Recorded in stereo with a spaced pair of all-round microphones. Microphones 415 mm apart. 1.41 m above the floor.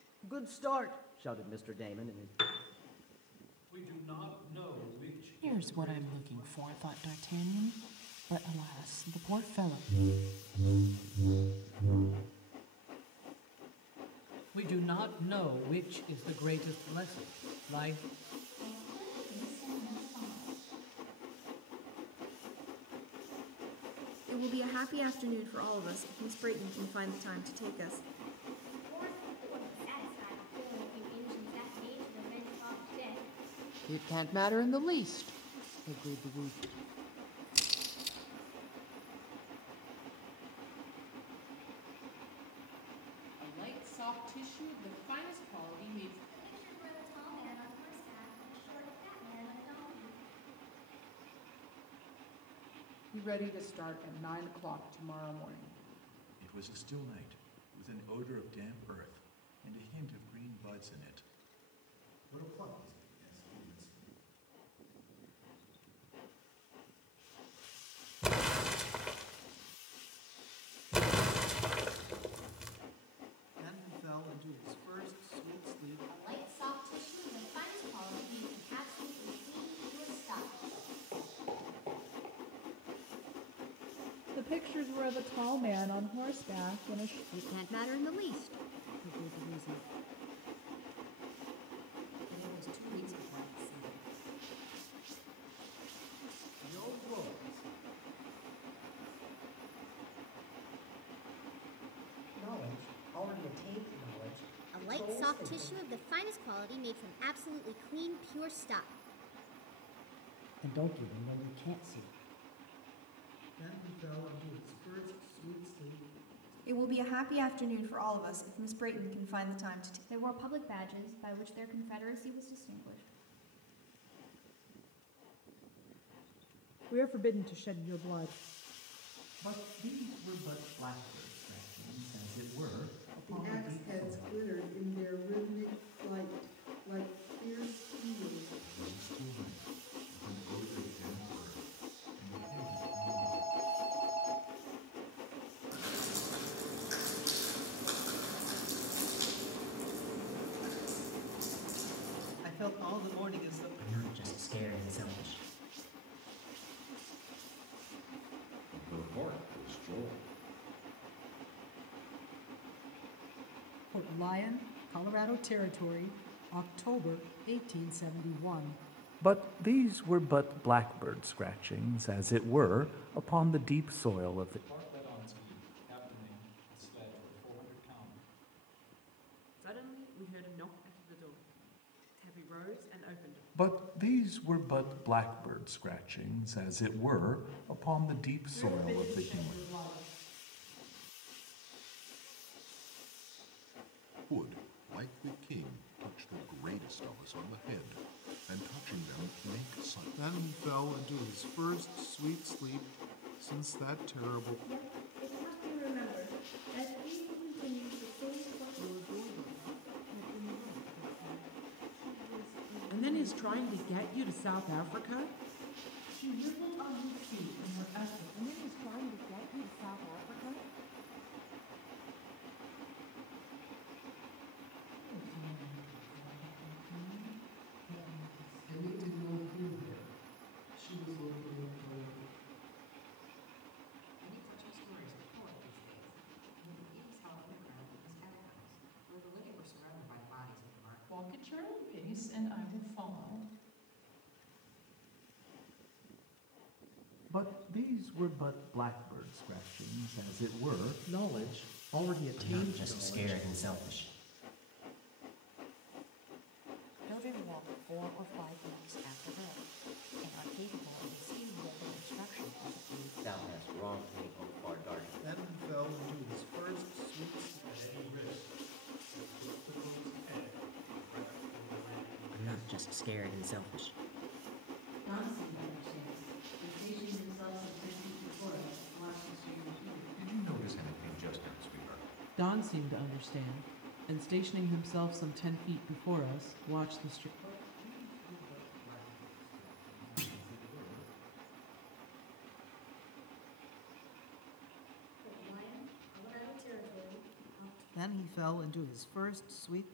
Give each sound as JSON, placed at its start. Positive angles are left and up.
{"t": 0.2, "sound": "a man speaking", "side_deg": 0, "distance_m": 0.9}
{"t": 2.4, "sound": "a piano", "side_deg": 40, "distance_m": 1.9}
{"t": 3.7, "sound": "a man speaking", "side_deg": 75, "distance_m": 6.0}
{"t": 5.4, "sound": "a woman speaking", "side_deg": -70, "distance_m": 0.9}
{"t": 9.9, "sound": "a whoosh", "side_deg": -40, "distance_m": 0.5}
{"t": 14.5, "sound": "a man speaking", "side_deg": 80, "distance_m": 1.1}
{"t": 18.6, "sound": "a woman speaking", "side_deg": 75, "distance_m": 9.5}
{"t": 24.3, "sound": "a woman speaking", "side_deg": -30, "distance_m": 1.0}
{"t": 28.9, "sound": "a woman speaking", "side_deg": -20, "distance_m": 7.5}
{"t": 33.9, "sound": "a woman speaking", "side_deg": 10, "distance_m": 0.6}
{"t": 36.6, "sound": "a crack", "side_deg": -70, "distance_m": 3.0}
{"t": 43.4, "sound": "a woman speaking", "side_deg": 20, "distance_m": 4.0}
{"t": 46.3, "sound": "a woman speaking", "side_deg": 50, "distance_m": 9.5}
{"t": 53.1, "sound": "a woman speaking", "side_deg": 10, "distance_m": 2.0}
{"t": 56.4, "sound": "a man speaking", "side_deg": -75, "distance_m": 2.0}
{"t": 62.3, "sound": "a man speaking", "side_deg": 70, "distance_m": 8.0}
{"t": 68.2, "sound": "an explosion", "side_deg": 0, "distance_m": 2.0}
{"t": 73.6, "sound": "a man speaking", "side_deg": -70, "distance_m": 2.5}
{"t": 76.1, "sound": "a woman speaking", "side_deg": 75, "distance_m": 6.0}
{"t": 80.7, "sound": "footsteps", "side_deg": -25, "distance_m": 7.0}
{"t": 84.3, "sound": "a woman speaking", "side_deg": -20, "distance_m": 0.6}
{"t": 87.3, "sound": "a woman speaking", "side_deg": 35, "distance_m": 0.5}
{"t": 92.3, "sound": "a woman speaking", "side_deg": -60, "distance_m": 4.0}
{"t": 96.6, "sound": "a man speaking", "side_deg": 50, "distance_m": 4.0}
{"t": 102.4, "sound": "a man speaking", "side_deg": 5, "distance_m": 6.0}
{"t": 104.7, "sound": "a woman speaking", "side_deg": -25, "distance_m": 0.7}
{"t": 110.6, "sound": "a man speaking", "side_deg": 75, "distance_m": 0.9}
{"t": 113.6, "sound": "a man speaking", "side_deg": 35, "distance_m": 7.5}
{"t": 116.7, "sound": "a woman speaking", "side_deg": -80, "distance_m": 2.0}
{"t": 120.1, "sound": "a woman speaking", "side_deg": -65, "distance_m": 1.1}
{"t": 126.9, "sound": "a woman speaking", "side_deg": 25, "distance_m": 0.5}
{"t": 129.4, "sound": "a man speaking", "side_deg": -75, "distance_m": 2.5}
{"t": 133.3, "sound": "a woman speaking", "side_deg": 30, "distance_m": 5.5}
{"t": 138.6, "sound": "a man speaking", "side_deg": 75, "distance_m": 3.5}
{"t": 142.3, "sound": "a phone ringing", "side_deg": -15, "distance_m": 3.5}
{"t": 145.7, "sound": "dripping", "side_deg": -5, "distance_m": 9.5}
{"t": 152.4, "sound": "a man speaking", "side_deg": -75, "distance_m": 2.0}
{"t": 153.8, "sound": "a man speaking", "side_deg": 30, "distance_m": 5.5}
{"t": 158.7, "sound": "a man speaking", "side_deg": -20, "distance_m": 3.5}
{"t": 163.9, "sound": "a woman speaking", "side_deg": 55, "distance_m": 1.0}
{"t": 169.2, "sound": "a man speaking", "side_deg": -5, "distance_m": 0.7}
{"t": 174.7, "sound": "a man speaking", "side_deg": 75, "distance_m": 4.0}
{"t": 179.6, "sound": "a woman speaking", "side_deg": -30, "distance_m": 2.0}
{"t": 183.6, "sound": "a man speaking", "side_deg": 80, "distance_m": 1.3}
{"t": 188.5, "sound": "a woman speaking", "side_deg": 70, "distance_m": 9.5}
{"t": 194.3, "sound": "a man speaking", "side_deg": -70, "distance_m": 0.8}
{"t": 200.2, "sound": "a man speaking", "side_deg": 50, "distance_m": 0.8}
{"t": 204.7, "sound": "a woman speaking", "side_deg": 20, "distance_m": 3.5}
{"t": 208.8, "sound": "a woman speaking", "side_deg": -40, "distance_m": 1.5}
{"t": 212.9, "sound": "a woman speaking", "side_deg": 30, "distance_m": 1.1}
{"t": 216.1, "sound": "a woman speaking", "side_deg": 75, "distance_m": 3.0}
{"t": 218.3, "sound": "a woman speaking", "side_deg": 10, "distance_m": 1.6}
{"t": 225.0, "sound": "a woman speaking", "side_deg": 60, "distance_m": 8.5}
{"t": 228.7, "sound": "a woman speaking", "side_deg": 70, "distance_m": 10.0}
{"t": 234.2, "sound": "a man speaking", "side_deg": -45, "distance_m": 9.0}
{"t": 241.1, "sound": "a woman speaking", "side_deg": 75, "distance_m": 5.0}
{"t": 247.3, "sound": "a man speaking", "side_deg": -55, "distance_m": 1.0}
{"t": 251.1, "sound": "a man speaking", "side_deg": 30, "distance_m": 1.8}
{"t": 252.4, "sound": "a man speaking", "side_deg": 75, "distance_m": 3.5}
{"t": 257.1, "sound": "a woman speaking", "side_deg": 70, "distance_m": 1.6}
{"t": 263.2, "sound": "a man speaking", "side_deg": 5, "distance_m": 3.5}
{"t": 265.2, "sound": "a man speaking", "side_deg": -30, "distance_m": 3.0}
{"t": 267.7, "sound": "a man speaking", "side_deg": 85, "distance_m": 4.5}
{"t": 272.3, "sound": "a man speaking", "side_deg": -30, "distance_m": 0.9}
{"t": 275.1, "sound": "a woman speaking", "side_deg": 50, "distance_m": 5.5}
{"t": 280.2, "sound": "a man speaking", "side_deg": 55, "distance_m": 3.0}
{"t": 282.4, "sound": "a woman speaking", "side_deg": -60, "distance_m": 0.9}
{"t": 287.4, "sound": "a man speaking", "side_deg": 30, "distance_m": 9.0}
{"t": 290.2, "sound": "a clunk", "side_deg": -75, "distance_m": 2.0}
{"t": 295.2, "sound": "a woman speaking", "side_deg": 30, "distance_m": 5.5}
{"t": 297.9, "sound": "a man speaking", "side_deg": 55, "distance_m": 0.6}